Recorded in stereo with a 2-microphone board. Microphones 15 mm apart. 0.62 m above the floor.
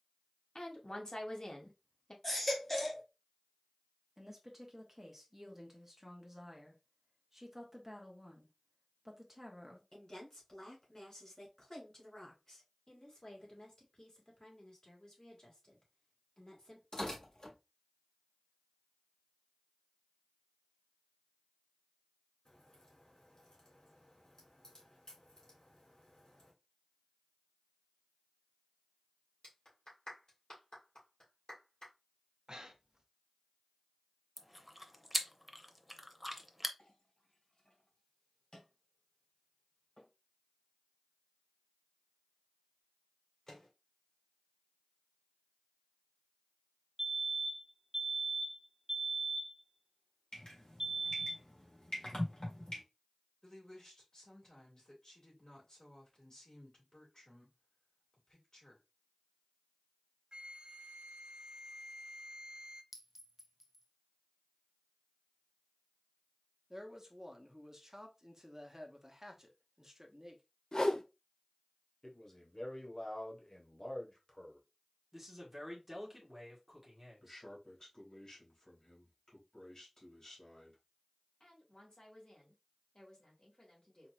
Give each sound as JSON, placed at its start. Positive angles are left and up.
{"t": 0.6, "sound": "a woman speaking", "side_deg": 60, "distance_m": 1.1}
{"t": 2.2, "sound": "a baby crying", "side_deg": 10, "distance_m": 0.9}
{"t": 4.2, "sound": "a woman speaking", "side_deg": -20, "distance_m": 1.1}
{"t": 9.9, "sound": "a woman speaking", "side_deg": 45, "distance_m": 2.5}
{"t": 12.9, "sound": "a woman speaking", "side_deg": 60, "distance_m": 2.0}
{"t": 16.9, "sound": "tearing paper", "side_deg": 65, "distance_m": 2.5}
{"t": 22.4, "sound": "a crack", "side_deg": 40, "distance_m": 3.0}
{"t": 29.4, "sound": "a clap", "side_deg": 70, "distance_m": 2.5}
{"t": 32.5, "sound": "breathing", "side_deg": -60, "distance_m": 0.7}
{"t": 34.4, "sound": "chewing", "side_deg": -10, "distance_m": 0.5}
{"t": 36.8, "sound": "a clink", "side_deg": 85, "distance_m": 2.5}
{"t": 43.5, "sound": "a microwave", "side_deg": 45, "distance_m": 2.0}
{"t": 47.0, "sound": "a fire alarm", "side_deg": -30, "distance_m": 1.7}
{"t": 50.3, "sound": "dripping", "side_deg": 65, "distance_m": 1.8}
{"t": 53.4, "sound": "a woman speaking", "side_deg": 55, "distance_m": 2.5}
{"t": 60.3, "sound": "a flute", "side_deg": -75, "distance_m": 0.5}
{"t": 62.9, "sound": "a clink", "side_deg": -20, "distance_m": 0.6}
{"t": 66.7, "sound": "a man speaking", "side_deg": -30, "distance_m": 0.9}
{"t": 70.7, "sound": "a whoosh", "side_deg": 55, "distance_m": 0.6}
{"t": 72.0, "sound": "a man speaking", "side_deg": 40, "distance_m": 1.4}
{"t": 75.1, "sound": "a man speaking", "side_deg": -10, "distance_m": 1.3}
{"t": 77.2, "sound": "a man speaking", "side_deg": 45, "distance_m": 2.5}
{"t": 81.4, "sound": "a woman speaking", "side_deg": 65, "distance_m": 2.5}